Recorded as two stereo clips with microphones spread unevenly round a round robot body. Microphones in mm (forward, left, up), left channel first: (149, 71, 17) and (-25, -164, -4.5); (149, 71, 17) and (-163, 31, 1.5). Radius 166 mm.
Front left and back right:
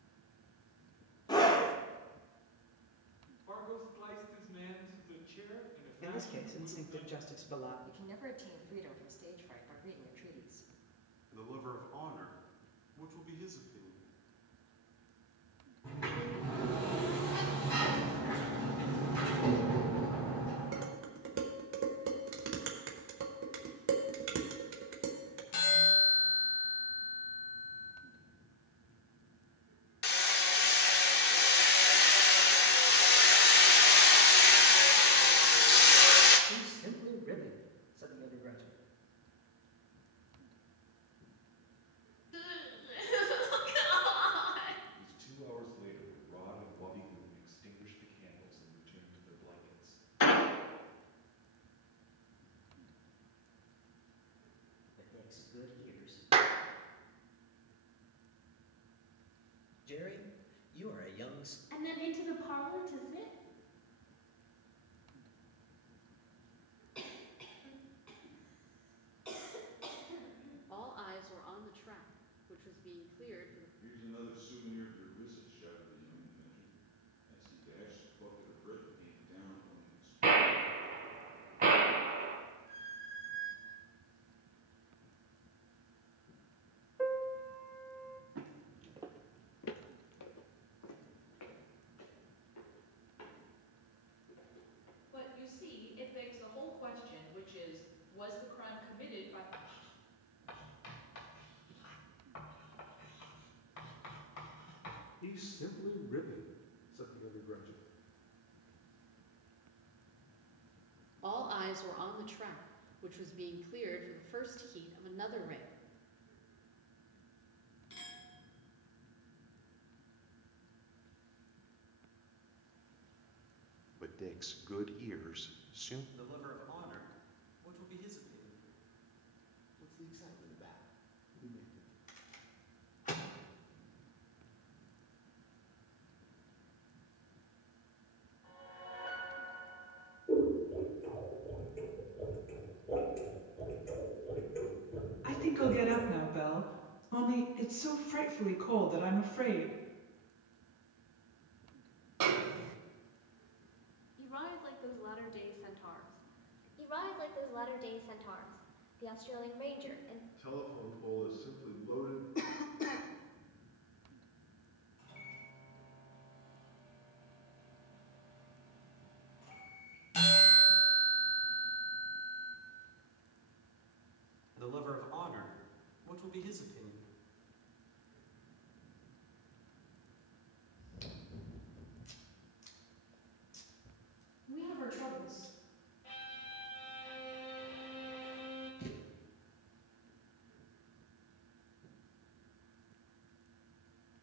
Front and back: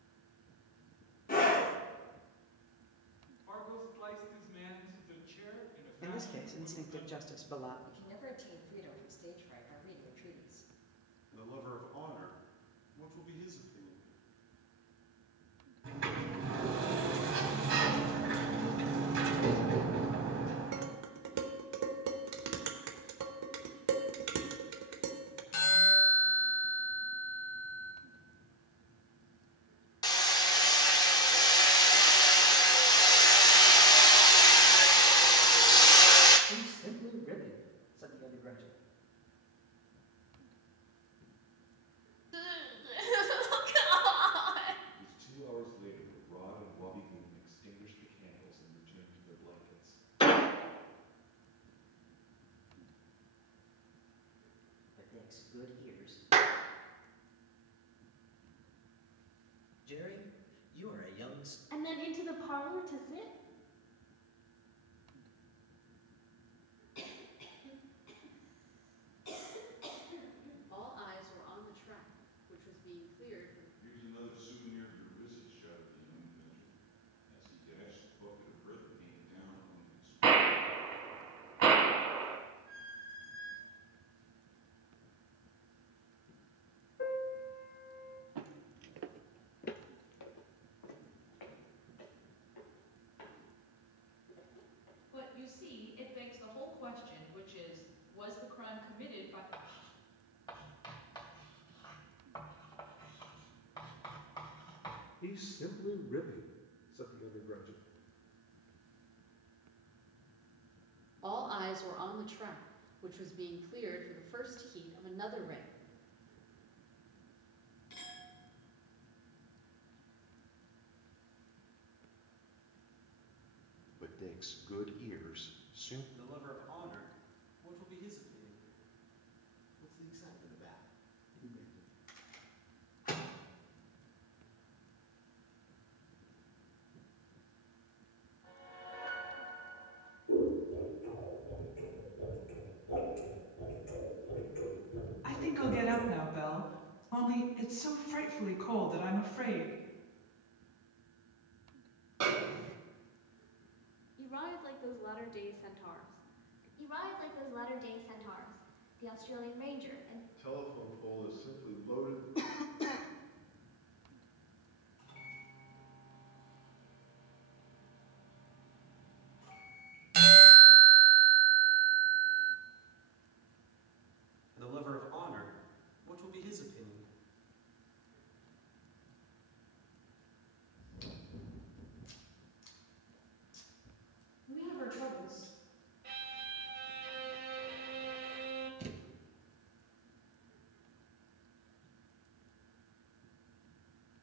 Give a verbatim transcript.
In this case, instinctive justice belies. You can never obtain freedom from stage fright by reading a treatise. And the lover of honor, what will be his opinion? He's simply ripping, said the undergraduate. God. It was two hours later when Rod and Bobby Goon extinguished the candles and returned to their blankets. It makes good ears. Jerry, you are a young... And then into the parlor to sit? All eyes were on the track, which was being cleared for... Here's another souvenir of your visit, shouted the young inventor, as he dashed a bucket of red paint down on the explosion. But you see, it begs the whole question, which is, was the crime committed by... He's simply ripping, said the undergraduate. All eyes were on the track, which was being cleared for the first heat of another raid. But Dick's good ears soon... The lover of honor, what will be his opinion? What's the example in the back? Who made it? I think I'll get out now, Belle. Only, it's so frightfully cold that I'm afraid. You ride like those latter-day centaurs. You ride like those latter-day centaurs. The Australian Ranger and... Telephone pole is simply loaded... The lover of honor, what will be his opinion? We have our troubles.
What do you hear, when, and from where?
1.3 s a scream: 15° right, 0.8 m
3.5 s a man speaking: 25° left, 4.5 m
6.0 s a man speaking: 70° left, 1.1 m
7.8 s a man speaking: 45° right, 3 m
11.3 s a man speaking: 45° right, 3 m
15.8 s a sliding door: 135° left, 1.7 m
20.7 s dishes clattering: 160° right, 0.9 m
25.5 s a bell: 45° left, 1.3 m
30.0 s hammering: 80° left, 0.6 m
36.5 s a man speaking: 80° right, 2.5 m
42.3 s crying: 110° left, 1.0 m
44.9 s a man speaking: straight ahead, 4 m
50.2 s an explosion: 80° left, 0.9 m
55.0 s a man speaking: 75° left, 2 m
56.3 s a clap: 145° right, 0.6 m
59.9 s a man speaking: 5° right, 1.6 m
61.7 s a woman speaking: 80° left, 1.3 m
67.0 s a cough: 35° right, 4 m
70.7 s a woman speaking: 35° right, 0.9 m
73.8 s a man speaking: 15° left, 4.5 m
80.2 s a gunshot: straight behind, 1.9 m
82.7 s a squeak: 20° left, 4.5 m
87.0 s a piano: 40° right, 1.6 m
88.3 s footsteps: straight behind, 0.9 m; by 95.0 s 15° left, 4.5 m
95.1 s a woman speaking: 15° left, 2.5 m
99.5 s writing: 85° left, 3 m
105.2 s a man speaking: 55° left, 1.0 m
111.2 s a woman speaking: 115° right, 1.1 m
117.9 s a clink: 10° left, 3 m
124.0 s a man speaking: 45° right, 0.7 m
126.1 s a man speaking: 95° right, 2 m
129.8 s a man speaking: 15° right, 1.4 m
132.1 s a rattle: 25° left, 1.2 m
138.4 s a whoosh: 80° left, 2 m
140.3 s scissors: 25° right, 4.5 m
145.2 s a woman speaking: 5° left, 3.5 m
152.2 s a snare drum: 125° right, 0.9 m
154.2 s a woman speaking: 50° left, 1.0 m
156.8 s a woman speaking: 20° right, 1.6 m
160.3 s a man speaking: 15° left, 4 m
162.3 s a cough: 60° left, 0.8 m
165.0 s a microwave: 25° left, 5.5 m
170.1 s a bell: 125° left, 0.8 m
174.6 s a man speaking: 125° right, 1.7 m
180.8 s chewing: 15° right, 1.7 m
184.5 s a woman speaking: 30° left, 4 m
186.0 s a violin: 125° left, 1.0 m
188.8 s a thud: 120° left, 1.2 m